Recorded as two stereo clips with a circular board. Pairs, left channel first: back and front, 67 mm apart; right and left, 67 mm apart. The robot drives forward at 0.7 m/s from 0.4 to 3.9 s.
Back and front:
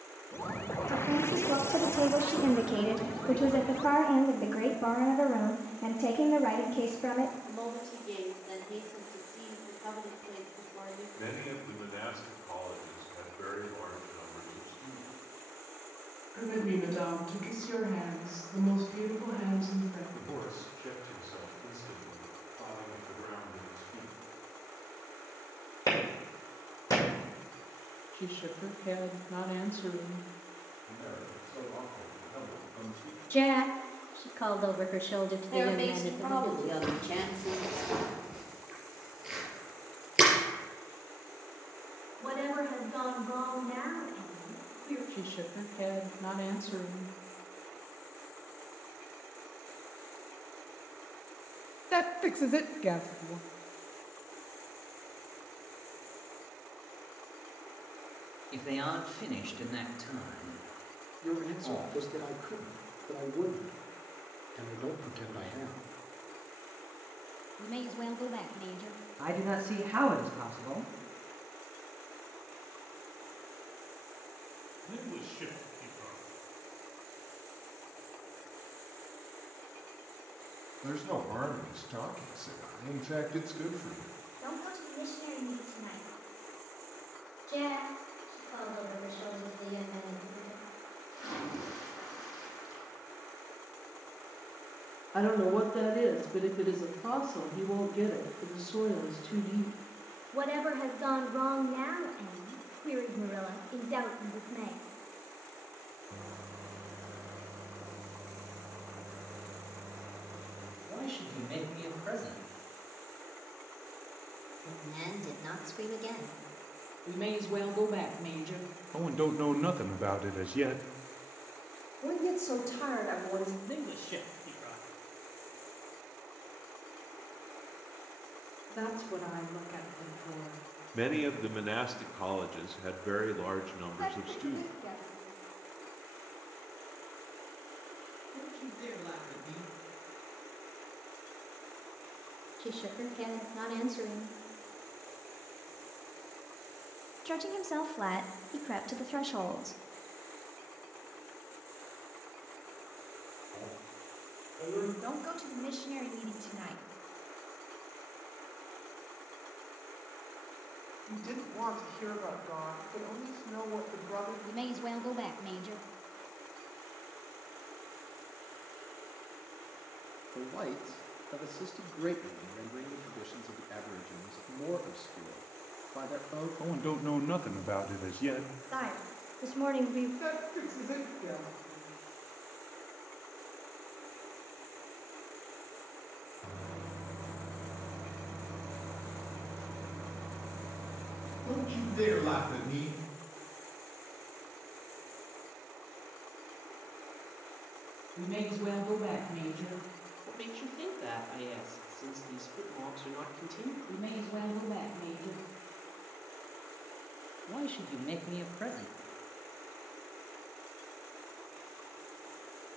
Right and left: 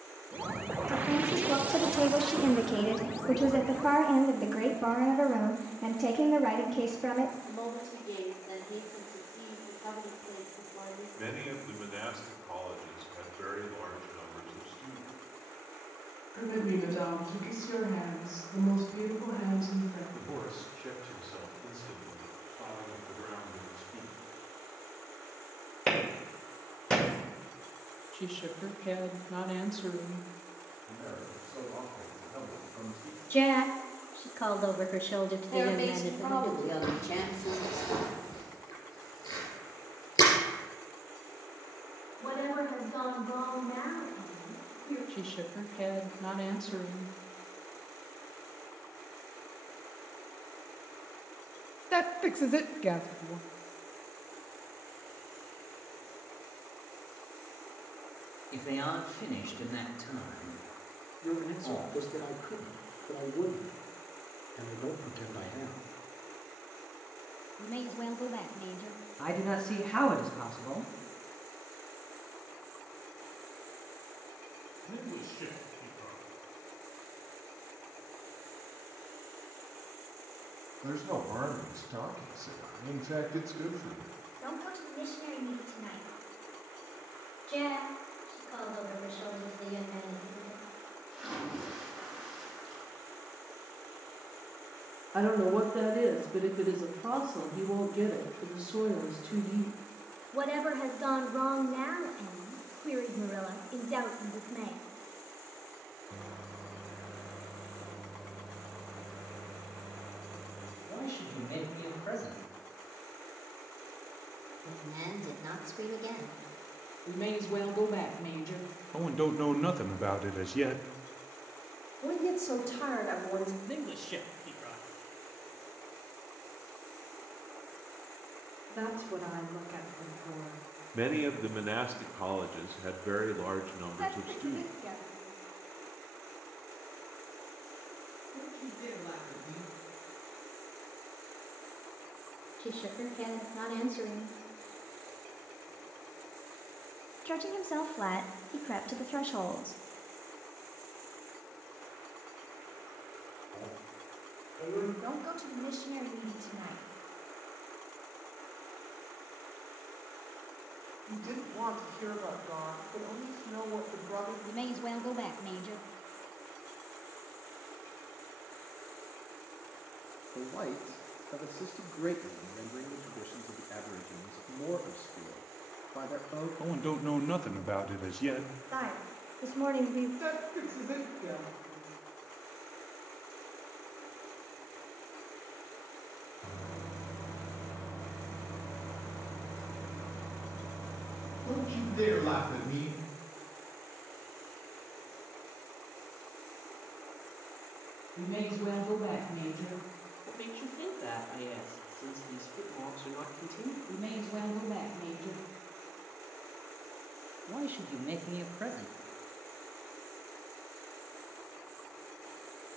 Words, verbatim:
A Francis walked to the table she indicated, which was at the far end of the great barn of a room, and taking the writing case from it, a moment he gazed, then hastened to seize the coveted place before a new... Many of the monastic colleges had very large numbers of students. Permit me, madame, to kiss your hands, the most beautiful hands in France. The horse checked himself instantly, plowing at the ground with his feet. She shook her head, not answering. America, so awkward and humble, from speaking. Jack, she called over her shoulder to the young man at the window. Probably on the chances. Whatever has gone wrong now, Annie? She shook her head, not answering. That fixes it, gasped one. If they aren't finished in that time, your answer off. Was that I couldn't, that I wouldn't, and I don't pretend I am. You may as well go back, Major. I do not see how it is possible. An English ship, she cried. There's no harm in his talking, said I. In fact, it's good for you. Don't go to the missionary meeting tonight. Jack, she called over her shoulder to the young man at the window. I don't know what that is, but if it is a possum, he won't get it, for the soil is too deep. Whatever has gone wrong now, Annie? Queried Marilla, in doubt and dismay. Why should he make me a present? The man did not scream again. We may as well go back, Major. Owen don't know nothing about it as yet. One gets so tired of one's... An English ship, he cried. That's what I look at them for. Many of the monastic colleges had very large numbers of students. Don't you dare laugh at me. She shook her head, not answering. Stretching himself flat, he crept to the thresholds. Don't go to the missionary meeting tonight. You didn't want to hear about God, but only to know what the brother... You may as well go back, Major. The whites have assisted greatly in rendering the traditions of the Aborigines more obscure by their own... Owen don't know nothing about it as yet. Sire, this morning we... That fixes it, yeah. Don't you dare laugh at me. We may as well go back, Major. What makes you think that, I asked, since these footmarks are not continued? We may as well go back, Major. Why should you make me a present?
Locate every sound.
0.9 s a woman speaking: straight ahead, 1.6 m; by 7.3 s straight behind, 1.0 m
7.5 s a woman speaking: 105° right, 1.7 m
11.2 s a man speaking: 170° left, 2 m
16.3 s a woman speaking: 105° right, 3.5 m
20.1 s a man speaking: 165° right, 4 m
25.9 s a clap: 165° right, 2.5 m
28.1 s a woman speaking: 170° right, 0.9 m
30.9 s a man speaking: 160° left, 3 m
33.3 s a woman speaking: 135° right, 1.1 m
35.5 s a woman speaking: 115° right, 1.8 m
36.8 s crumpling: 80° right, 4.5 m
42.2 s a woman speaking: 85° right, 3.5 m
45.1 s a woman speaking: 165° right, 0.8 m
51.9 s a woman speaking: 135° right, 0.5 m
58.5 s a man speaking: 100° right, 1.1 m
61.2 s a man speaking: 95° right, 1.1 m
67.6 s a woman speaking: 120° right, 0.6 m
69.2 s a man speaking: 30° right, 1.1 m
74.8 s a man speaking: 80° right, 2.5 m
80.8 s a man speaking: 75° left, 1.0 m
84.4 s a woman speaking: 150° right, 2 m
87.5 s a woman speaking: 160° right, 3.5 m
91.1 s a splash: straight behind, 4 m
95.1 s a woman speaking: 130° left, 1.0 m
100.3 s a woman speaking: 25° left, 0.7 m
106.1 s a microwave: 5° right, 0.6 m
110.9 s a man speaking: 90° right, 3 m
114.7 s a woman speaking: 100° left, 0.9 m
117.1 s a woman speaking: 80° right, 0.9 m
118.9 s a man speaking: 15° right, 0.5 m
122.0 s a woman speaking: 140° right, 1.7 m
123.6 s a man speaking: 165° right, 1.2 m
128.7 s a woman speaking: 130° left, 1.4 m
130.9 s a man speaking: 80° left, 0.5 m
134.0 s a woman speaking: 155° left, 1.2 m
138.3 s a man speaking: 85° right, 4 m
142.6 s a woman speaking: 85° right, 0.8 m
147.2 s a woman speaking: 100° right, 0.6 m
153.5 s a man speaking: 115° right, 3 m
155.0 s a woman speaking: 85° left, 1.0 m
161.1 s a woman speaking: 105° left, 1.2 m
164.4 s a woman speaking: 85° right, 0.6 m
170.3 s a man speaking: 105° right, 0.6 m
176.6 s a man speaking: 160° right, 0.5 m
178.7 s a woman speaking: 70° left, 0.9 m
180.2 s a woman speaking: 140° left, 1.8 m
186.4 s a microwave: 125° right, 4.5 m
191.4 s a man speaking: 120° right, 4.5 m
198.2 s a woman speaking: 80° right, 2.5 m
200.3 s a woman speaking: 100° right, 1.0 m
203.9 s a woman speaking: 175° right, 1.3 m
207.5 s a man speaking: 130° left, 0.6 m